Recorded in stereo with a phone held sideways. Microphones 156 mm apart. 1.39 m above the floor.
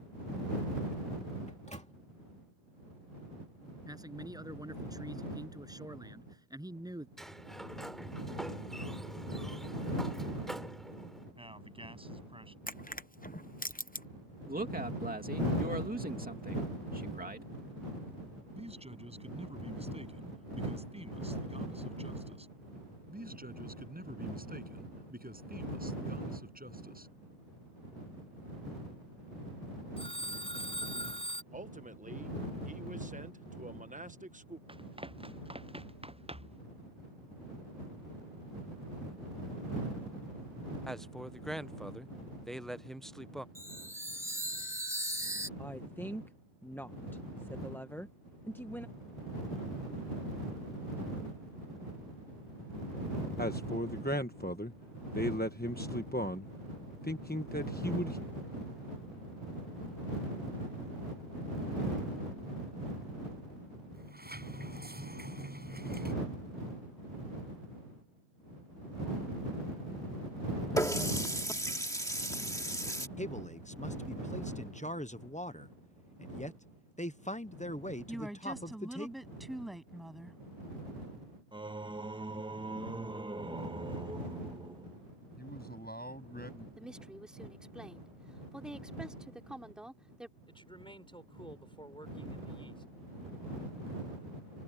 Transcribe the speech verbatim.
Passing many other wonderful trees, he came to a shoreland, and he knew... Now, the gas is pressing. Look out, Blasey, you are losing something, she cried. These judges could never be mistaken, because Themis, the goddess of justice... These judges could never be mistaken, because Themis, the goddess of justice... Ultimately, he was sent to a monastic school. As for the grandfather, they let him sleep up. I think not, said the lever, and he went... As for the grandfather, they let him sleep on, thinking that he would... Table legs must be placed in jars of water, and yet they find their way to you the top of the table. You are just a little bit too late, Mother. He was a loud red... The mystery was soon explained, for they expressed to the Commandant their... It should remain till cool before working in the yeast.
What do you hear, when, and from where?
1.5 s a microwave: 45° left (ahead or behind)
3.9 s a man speaking: 25° right (ahead or behind)
7.2 s a sliding door: 5° left (ahead or behind)
11.4 s a man speaking: 35° right (ahead or behind)
12.7 s crushing: 65° left (ahead or behind)
14.5 s a woman speaking: 70° right (ahead or behind)
18.5 s a man speaking: 40° right (ahead or behind)
23.1 s a man speaking: 70° right (ahead or behind)
30.0 s a phone ringing: 40° left (ahead or behind)
31.5 s a man speaking: 55° right (ahead or behind)
34.7 s running footsteps: 35° right (ahead or behind); by 36.6 s 40° right (ahead or behind)
40.9 s a man speaking: 5° left (ahead or behind)
43.5 s a chime: 15° right (ahead or behind)
45.6 s a woman speaking: 15° left (ahead or behind)
53.4 s a man speaking: 85° left
63.9 s a sliding door: 85° right
70.8 s a running tap: 20° left (ahead or behind)
73.2 s a man speaking: 50° left (ahead or behind)
78.1 s a woman speaking: centre (ahead or behind)
81.5 s singing: 30° right (ahead or behind)
85.4 s a man speaking: 90° left
86.8 s a woman speaking: 5° right (ahead or behind)
90.5 s a man speaking: 30° left (ahead or behind)